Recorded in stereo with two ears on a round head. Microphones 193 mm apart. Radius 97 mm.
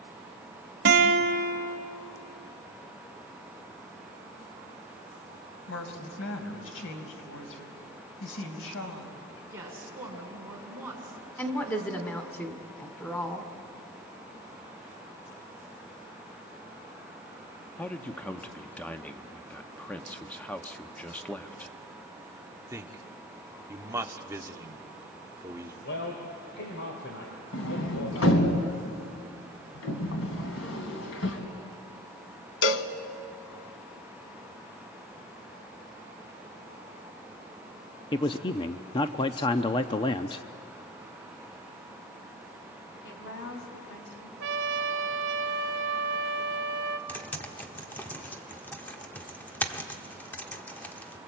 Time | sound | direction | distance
0.8 | a guitar | 60° right (ahead or behind) | 2.0 m
5.7 | a woman speaking | 70° left (ahead or behind) | 3.5 m
9.5 | a woman speaking | 10° right (ahead or behind) | 5.5 m
11.4 | a woman speaking | 10° left (ahead or behind) | 1.8 m
17.8 | a man speaking | 5° left (ahead or behind) | 0.9 m
22.7 | a man speaking | 15° right (ahead or behind) | 1.3 m
25.8 | a man speaking | 65° left (ahead or behind) | 3 m
27.5 | a sliding door | 70° left (ahead or behind) | 3 m
32.6 | a cowbell | 60° left (ahead or behind) | 1.0 m
38.1 | a man speaking | 25° left (ahead or behind) | 0.6 m
43.0 | a woman speaking | 65° left (ahead or behind) | 4.5 m
44.4 | a trumpet | 65° right (ahead or behind) | 2.5 m
47.1 | typing on a keyboard | 10° left (ahead or behind) | 1.2 m